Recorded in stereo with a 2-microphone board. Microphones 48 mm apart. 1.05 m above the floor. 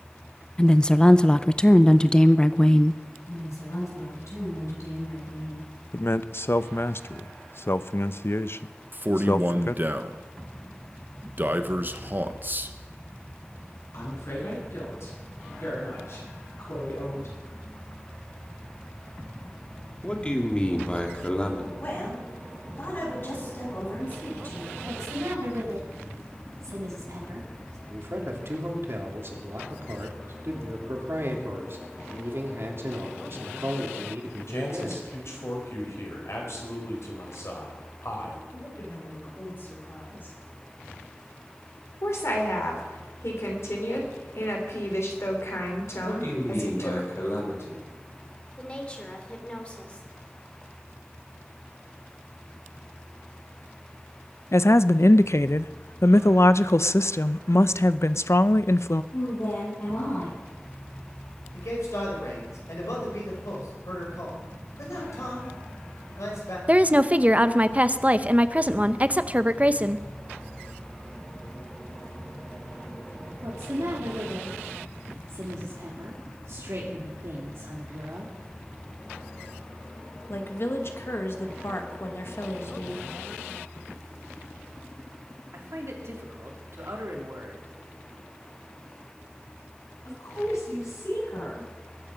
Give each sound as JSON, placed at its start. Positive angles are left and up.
{"t": 0.6, "sound": "a woman speaking", "side_deg": 15, "distance_m": 0.5}
{"t": 3.3, "sound": "a woman speaking", "side_deg": 85, "distance_m": 9.0}
{"t": 5.9, "sound": "a man speaking", "side_deg": 50, "distance_m": 0.6}
{"t": 8.9, "sound": "a man speaking", "side_deg": -40, "distance_m": 1.0}
{"t": 13.9, "sound": "a woman speaking", "side_deg": 65, "distance_m": 9.0}
{"t": 20.0, "sound": "a man speaking", "side_deg": 20, "distance_m": 2.0}
{"t": 21.8, "sound": "a woman speaking", "side_deg": 50, "distance_m": 8.5}
{"t": 24.9, "sound": "a woman speaking", "side_deg": -85, "distance_m": 6.0}
{"t": 27.9, "sound": "a man speaking", "side_deg": -55, "distance_m": 2.5}
{"t": 34.5, "sound": "a man speaking", "side_deg": 65, "distance_m": 4.5}
{"t": 38.5, "sound": "a woman speaking", "side_deg": 45, "distance_m": 8.5}
{"t": 42.0, "sound": "a woman speaking", "side_deg": 60, "distance_m": 3.5}
{"t": 46.0, "sound": "a man speaking", "side_deg": 60, "distance_m": 5.0}
{"t": 48.6, "sound": "a woman speaking", "side_deg": 25, "distance_m": 3.0}
{"t": 54.5, "sound": "a woman speaking", "side_deg": 65, "distance_m": 0.5}
{"t": 59.1, "sound": "a woman speaking", "side_deg": 60, "distance_m": 8.5}
{"t": 61.5, "sound": "a man speaking", "side_deg": 85, "distance_m": 5.5}
{"t": 66.7, "sound": "a woman speaking", "side_deg": -30, "distance_m": 0.7}
{"t": 73.4, "sound": "a woman speaking", "side_deg": -80, "distance_m": 2.0}
{"t": 80.3, "sound": "a woman speaking", "side_deg": 55, "distance_m": 1.6}
{"t": 85.5, "sound": "a man speaking", "side_deg": -60, "distance_m": 3.0}
{"t": 90.0, "sound": "a woman speaking", "side_deg": 80, "distance_m": 8.5}